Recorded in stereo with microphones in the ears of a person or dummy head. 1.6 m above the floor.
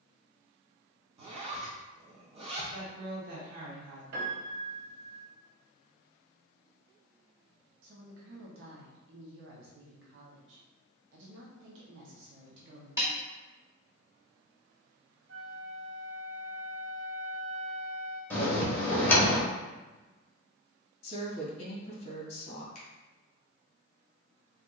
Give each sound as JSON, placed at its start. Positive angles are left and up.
{"t": 1.2, "sound": "a zipper", "side_deg": -35, "distance_m": 0.6}
{"t": 2.7, "sound": "a woman speaking", "side_deg": -50, "distance_m": 1.4}
{"t": 4.1, "sound": "a piano", "side_deg": -70, "distance_m": 1.4}
{"t": 7.8, "sound": "a woman speaking", "side_deg": -65, "distance_m": 0.9}
{"t": 13.0, "sound": "a snare drum", "side_deg": -15, "distance_m": 1.0}
{"t": 15.3, "sound": "a flute", "side_deg": -80, "distance_m": 1.1}
{"t": 18.3, "sound": "a bell", "side_deg": 10, "distance_m": 1.1}
{"t": 21.0, "sound": "a woman speaking", "side_deg": 40, "distance_m": 1.9}
{"t": 22.8, "sound": "a finger snap", "side_deg": 45, "distance_m": 1.2}